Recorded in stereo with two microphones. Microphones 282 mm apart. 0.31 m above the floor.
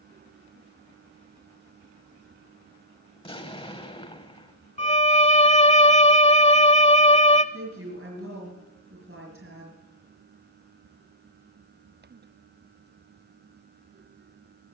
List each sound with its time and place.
3.2 s an explosion: 20° left (ahead or behind), 0.9 m
4.8 s a violin: 25° left (ahead or behind), 0.6 m
7.5 s a woman speaking: 50° right (ahead or behind), 5 m